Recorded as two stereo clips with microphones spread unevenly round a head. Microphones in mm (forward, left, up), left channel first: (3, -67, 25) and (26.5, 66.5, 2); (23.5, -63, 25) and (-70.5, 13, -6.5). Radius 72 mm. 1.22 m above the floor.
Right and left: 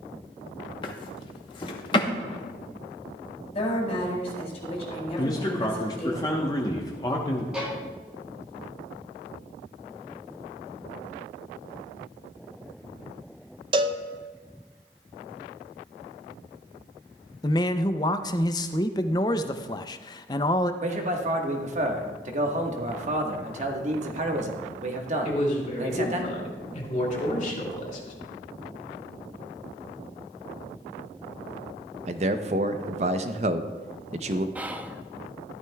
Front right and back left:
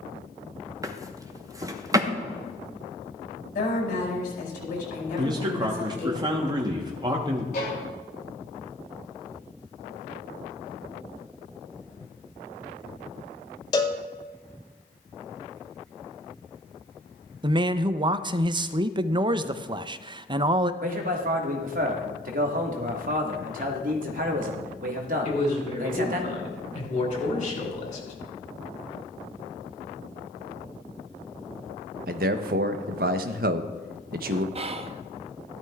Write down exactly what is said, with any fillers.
There are matters as to which I never... Mister Crawford's profound relief. Ogden... The man who walks in his sleep ignores the flesh, and all... Which by far do we prefer? To go home to our father and tell the deeds of heroism we have done? It was very accept that? And war towards no less. I therefore advise and hope that you will...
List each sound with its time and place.
0.8 s a drawer: 150° right, 1.0 m
3.5 s a woman speaking: 50° right, 5.5 m
5.2 s a man speaking: 165° right, 1.0 m
7.5 s a violin: 5° right, 4.5 m
13.7 s a cowbell: 20° left, 0.6 m
17.4 s a man speaking: 165° right, 0.5 m
20.8 s a man speaking: 120° left, 1.4 m
25.2 s a man speaking: 65° right, 4.5 m
32.1 s a man speaking: 130° left, 0.7 m
34.5 s whispering: 155° left, 0.7 m